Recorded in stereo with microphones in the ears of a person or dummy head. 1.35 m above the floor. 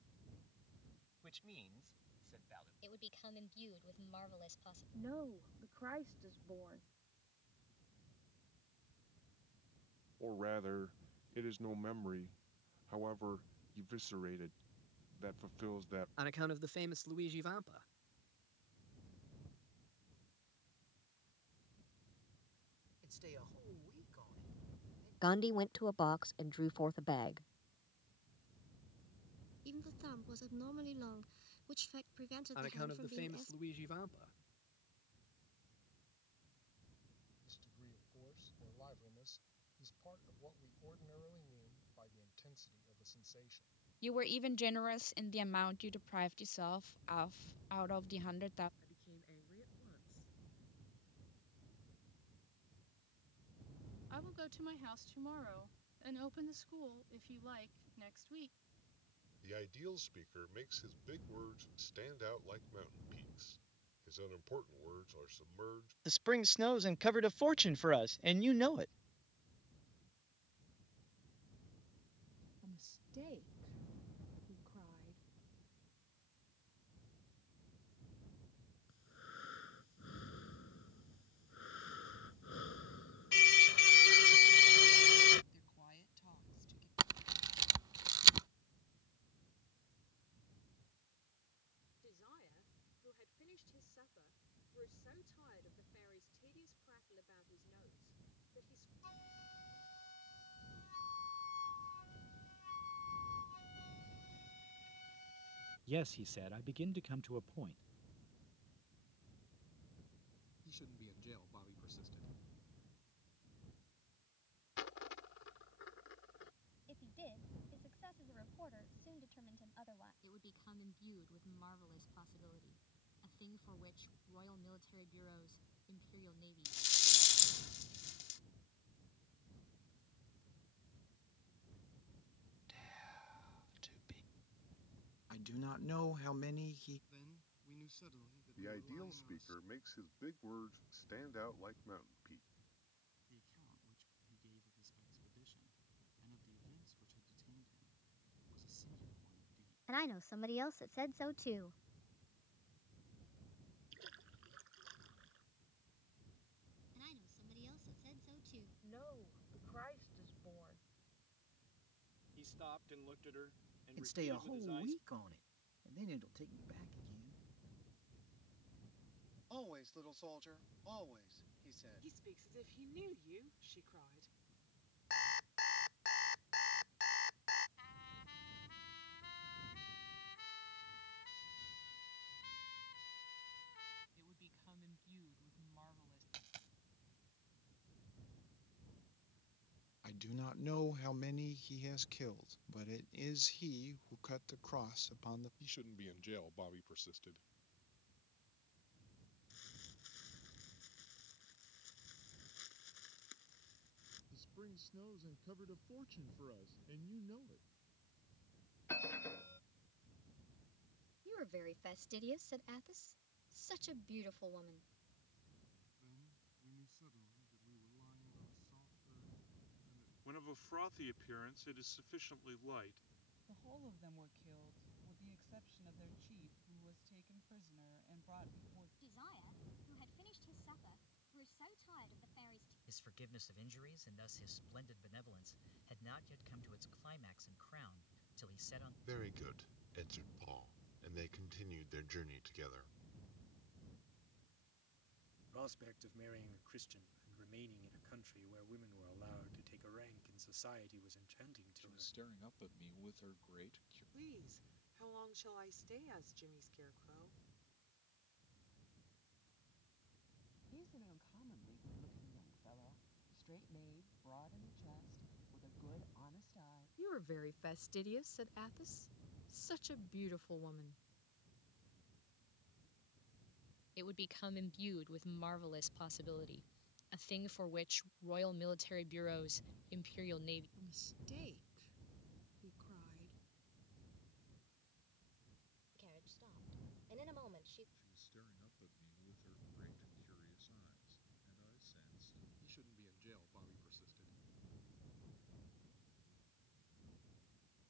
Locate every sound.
1.2 s a man speaking: centre (ahead or behind); by 2.7 s 5° right (ahead or behind)
2.8 s a woman speaking: 40° left (ahead or behind)
4.9 s a woman speaking: 15° right (ahead or behind)
10.2 s a man speaking: 30° right (ahead or behind)
16.2 s a man speaking: 60° right (ahead or behind)
23.0 s a man speaking: 60° right (ahead or behind)
25.2 s a woman speaking: 25° left (ahead or behind)
29.6 s a woman speaking: 55° right (ahead or behind)
32.5 s a man speaking: 40° left (ahead or behind)
37.4 s a man speaking: 20° left (ahead or behind)
44.0 s a woman speaking: 50° left (ahead or behind)
48.8 s a woman speaking: 65° left (ahead or behind)
54.1 s a woman speaking: 70° right (ahead or behind)
59.4 s a man speaking: 50° right (ahead or behind)
66.0 s a man speaking: 5° right (ahead or behind)
72.6 s a woman speaking: 35° right (ahead or behind)
78.9 s breathing: 85° left
83.3 s a car horn: 70° left (ahead or behind)
85.5 s a woman speaking: 55° left (ahead or behind)
87.0 s a camera shutter: 20° right (ahead or behind)
92.0 s a man speaking: 85° left
99.0 s a flute: 45° left (ahead or behind)
105.9 s a man speaking: 30° right (ahead or behind)
110.7 s a man speaking: 20° left (ahead or behind)
114.8 s a dropped coin: 65° left (ahead or behind)
116.9 s a woman speaking: 10° left (ahead or behind)
120.2 s a woman speaking: 25° left (ahead or behind)
126.7 s a rattle: 70° left (ahead or behind)
132.7 s whispering: 5° right (ahead or behind)
135.3 s a man speaking: 80° left
137.1 s a man speaking: 5° left (ahead or behind)
138.6 s a man speaking: 15° left (ahead or behind)
143.3 s a man speaking: 70° right (ahead or behind)
149.9 s a woman speaking: 15° left (ahead or behind)
153.9 s a splash: 85° right
156.9 s a woman speaking: 40° right (ahead or behind)
158.8 s a woman speaking: 10° left (ahead or behind)
162.4 s a man speaking: 35° right (ahead or behind)
164.0 s a man speaking: 65° right (ahead or behind)
169.5 s a man speaking: centre (ahead or behind)
172.0 s a woman speaking: 50° right (ahead or behind)
175.1 s an alarm clock: 55° left (ahead or behind)
177.8 s a trumpet: 70° left (ahead or behind)
184.2 s a woman speaking: 15° right (ahead or behind)
186.3 s a dropped coin: 25° right (ahead or behind)
190.0 s a man speaking: 65° left (ahead or behind)
195.6 s a man speaking: 45° left (ahead or behind)
199.5 s crumpling: 65° left (ahead or behind)
204.3 s a man speaking: 25° right (ahead or behind)
208.9 s a bell: 10° left (ahead or behind)
211.2 s a woman speaking: 70° right (ahead or behind)
216.0 s a man speaking: 75° right (ahead or behind)
220.2 s a man speaking: 80° left
223.5 s a woman speaking: 40° right (ahead or behind)
229.0 s a man speaking: 25° left (ahead or behind)
232.9 s a man speaking: 85° left
239.0 s a man speaking: 75° right (ahead or behind)
245.5 s a man speaking: 85° right
251.8 s a man speaking: 35° left (ahead or behind)
254.1 s a woman speaking: 75° right (ahead or behind)
260.7 s a woman speaking: 25° left (ahead or behind)
267.0 s a woman speaking: 80° left
274.0 s a woman speaking: 60° left (ahead or behind)
280.8 s a woman speaking: 45° right (ahead or behind)
285.9 s a woman speaking: 45° right (ahead or behind)
287.9 s a man speaking: 85° left
292.6 s a man speaking: 15° right (ahead or behind)